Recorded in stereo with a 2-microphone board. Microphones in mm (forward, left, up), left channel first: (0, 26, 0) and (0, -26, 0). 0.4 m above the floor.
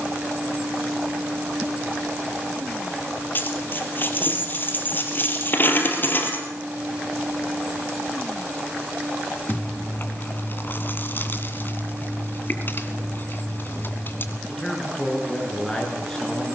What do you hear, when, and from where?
3.4 s a dropped coin: 35° left (ahead or behind), 3.5 m
9.5 s chewing: 45° left (ahead or behind), 2 m
14.5 s a man speaking: 10° left (ahead or behind), 6.5 m